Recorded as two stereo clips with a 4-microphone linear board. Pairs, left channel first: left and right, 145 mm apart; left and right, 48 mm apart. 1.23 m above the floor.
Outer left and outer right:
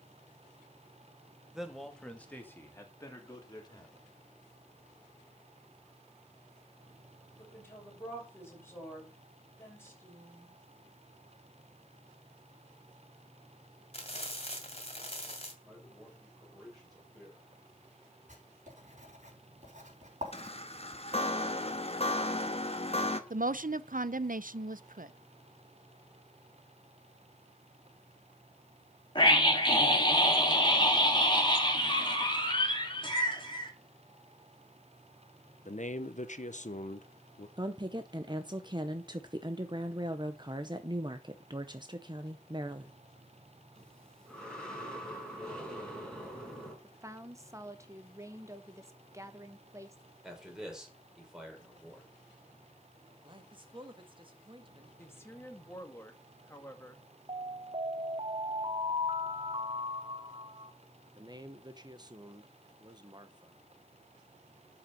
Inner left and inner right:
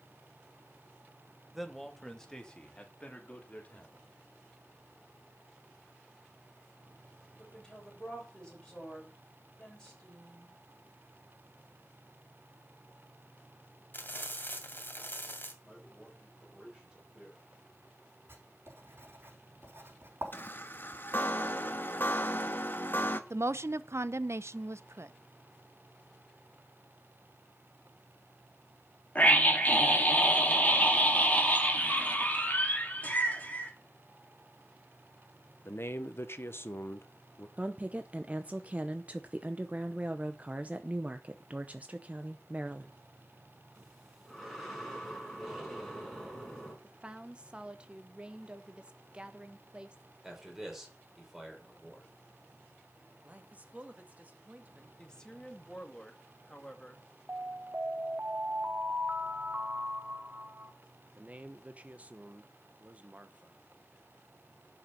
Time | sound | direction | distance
1.5 | a man speaking | 5° right (ahead or behind) | 1.7 m
7.4 | a woman speaking | 15° left (ahead or behind) | 6 m
13.9 | frying | 45° left (ahead or behind) | 2.5 m
15.6 | a man speaking | centre (ahead or behind) | 4.5 m
18.3 | writing | 60° right (ahead or behind) | 4.5 m
20.3 | a chime | 45° left (ahead or behind) | 1.0 m
23.3 | a woman speaking | 70° right (ahead or behind) | 0.6 m
29.1 | a scream | 35° left (ahead or behind) | 3.5 m
35.6 | a man speaking | 55° left (ahead or behind) | 1.0 m
37.6 | a woman speaking | 30° right (ahead or behind) | 0.7 m
43.7 | breathing | 5° left (ahead or behind) | 5.5 m
46.8 | a woman speaking | 20° right (ahead or behind) | 1.2 m
50.2 | a man speaking | 5° right (ahead or behind) | 4 m
53.2 | a man speaking | 35° right (ahead or behind) | 1.5 m
55.0 | a woman speaking | 15° left (ahead or behind) | 1.9 m
57.3 | an alarm | 40° right (ahead or behind) | 0.9 m
61.1 | a man speaking | 30° right (ahead or behind) | 1.1 m